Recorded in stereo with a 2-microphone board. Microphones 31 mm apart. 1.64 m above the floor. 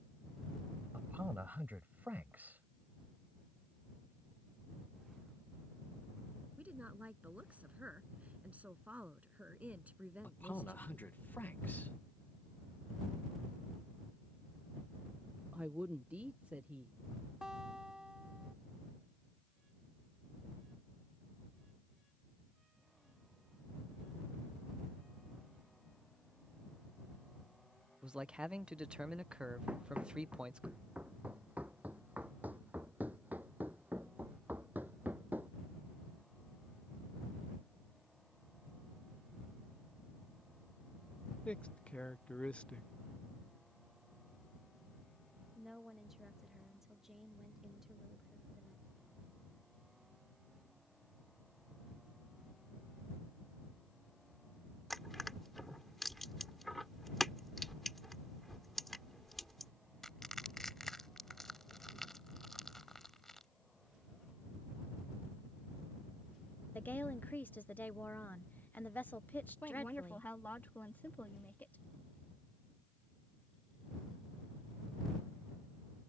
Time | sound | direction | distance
0.9 | a man speaking | 65° right (ahead or behind) | ?
6.6 | a woman speaking | 45° right (ahead or behind) | ?
10.2 | a man speaking | 85° left | ?
15.5 | a woman speaking | 50° right (ahead or behind) | ?
17.4 | a guitar | 20° right (ahead or behind) | ?
28.0 | a man speaking | 35° right (ahead or behind) | ?
29.7 | running footsteps | 40° right (ahead or behind) | ?
41.5 | a man speaking | 45° left (ahead or behind) | ?
45.5 | a woman speaking | 15° right (ahead or behind) | ?
54.9 | crushing | 5° left (ahead or behind) | ?
60.0 | crushing | 15° left (ahead or behind) | ?
66.8 | a woman speaking | 70° left (ahead or behind) | ?
69.6 | a woman speaking | 75° left (ahead or behind) | ?